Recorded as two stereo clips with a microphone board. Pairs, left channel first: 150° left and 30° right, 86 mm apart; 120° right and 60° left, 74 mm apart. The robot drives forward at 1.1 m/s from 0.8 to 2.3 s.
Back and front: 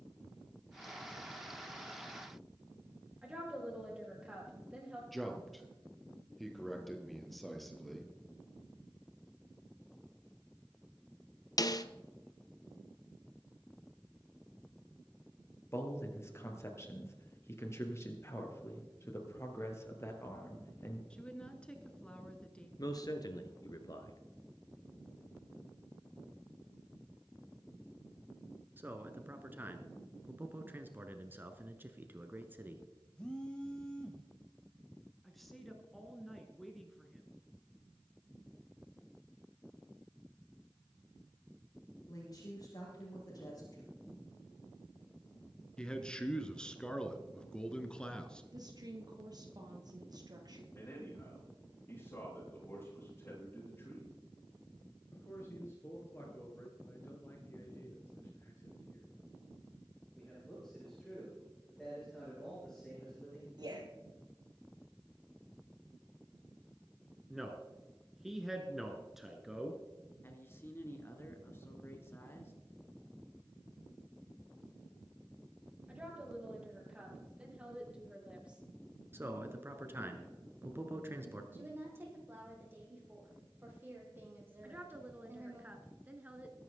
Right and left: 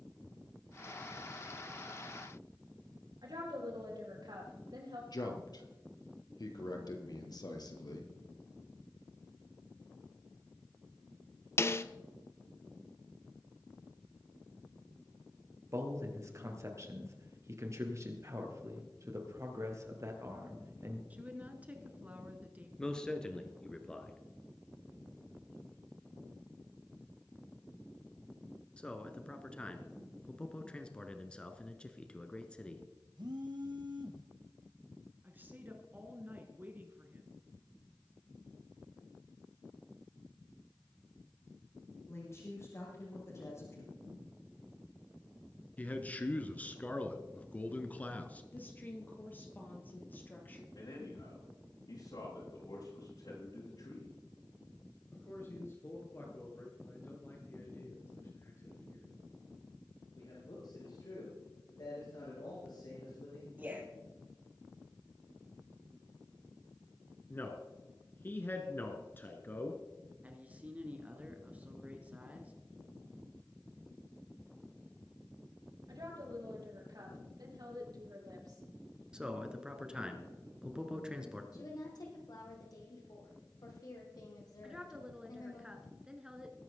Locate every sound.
3.2 s a woman speaking: 50° left, 7 m
5.1 s a man speaking: 120° right, 2.5 m
11.6 s a snare drum: 170° right, 0.7 m
15.7 s a man speaking: 100° left, 2.5 m
21.1 s a woman speaking: 90° left, 1.4 m
22.8 s a man speaking: 165° left, 1.5 m
28.8 s a man speaking: 60° right, 1.2 m
33.2 s a phone buzzing: 70° left, 1.7 m
35.2 s a woman speaking: 60° left, 1.4 m
42.1 s a woman speaking: 170° right, 5 m
45.8 s a man speaking: 145° right, 1.2 m
48.5 s a woman speaking: 60° right, 2 m
50.8 s a man speaking: 145° right, 7 m
55.1 s a man speaking: 160° right, 2.5 m
60.2 s a man speaking: 125° right, 5 m
63.6 s a man speaking: straight ahead, 3.5 m
67.3 s a man speaking: 110° right, 1.3 m
70.2 s a man speaking: 115° left, 1.7 m
75.9 s a woman speaking: 45° left, 4 m
79.1 s a man speaking: 5° right, 1.6 m
81.5 s a woman speaking: 95° right, 4.5 m
84.6 s a woman speaking: straight ahead, 1.1 m